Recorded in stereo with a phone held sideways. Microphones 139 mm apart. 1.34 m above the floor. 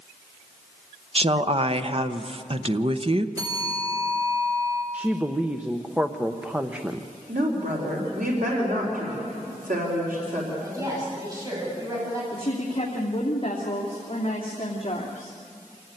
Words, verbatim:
Shall I have ado with you? She believes in corporal punishment. No, brother, we'd better not drink. Said Alyosha said that. Yes, sure. You recollect the two decaf in wooden vessels or nice stone jars.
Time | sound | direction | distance
1.1 | a woman speaking | 45° right (ahead or behind) | 0.8 m
3.4 | a bell | 20° right (ahead or behind) | 3.5 m
4.9 | a woman speaking | 10° right (ahead or behind) | 0.9 m
7.3 | a woman speaking | 90° right | 4 m
10.6 | a woman speaking | 25° right (ahead or behind) | 9 m
12.3 | a woman speaking | 35° left (ahead or behind) | 3 m